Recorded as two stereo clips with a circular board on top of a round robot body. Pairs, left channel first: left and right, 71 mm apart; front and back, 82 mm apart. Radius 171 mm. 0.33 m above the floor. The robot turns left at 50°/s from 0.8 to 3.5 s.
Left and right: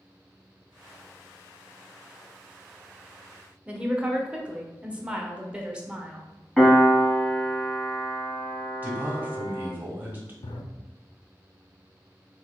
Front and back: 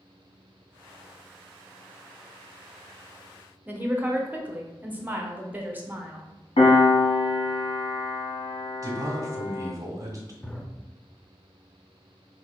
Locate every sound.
3.7 s a woman speaking: 145° right, 1.0 m
6.6 s a piano: 10° left, 1.0 m
8.8 s a man speaking: 145° right, 1.3 m
10.4 s a drawer: 80° left, 0.6 m